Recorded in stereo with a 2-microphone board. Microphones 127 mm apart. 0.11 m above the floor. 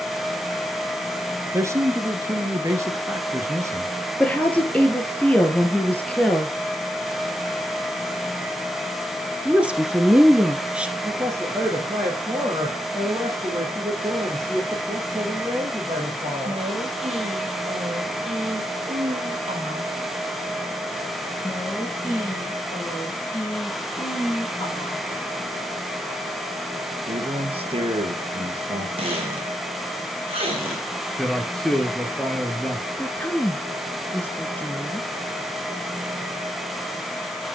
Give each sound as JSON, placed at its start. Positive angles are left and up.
{"t": 1.5, "sound": "a man speaking", "side_deg": -20, "distance_m": 1.5}
{"t": 4.2, "sound": "a woman speaking", "side_deg": 10, "distance_m": 2.5}
{"t": 9.4, "sound": "a woman speaking", "side_deg": -10, "distance_m": 1.4}
{"t": 11.0, "sound": "a man speaking", "side_deg": -25, "distance_m": 3.0}
{"t": 16.4, "sound": "a woman speaking", "side_deg": -50, "distance_m": 3.0}
{"t": 21.4, "sound": "a woman speaking", "side_deg": 25, "distance_m": 5.5}
{"t": 27.1, "sound": "a man speaking", "side_deg": -50, "distance_m": 3.0}
{"t": 29.0, "sound": "a squeak", "side_deg": -50, "distance_m": 3.5}
{"t": 31.2, "sound": "a man speaking", "side_deg": 5, "distance_m": 1.9}
{"t": 33.0, "sound": "a woman speaking", "side_deg": 15, "distance_m": 1.2}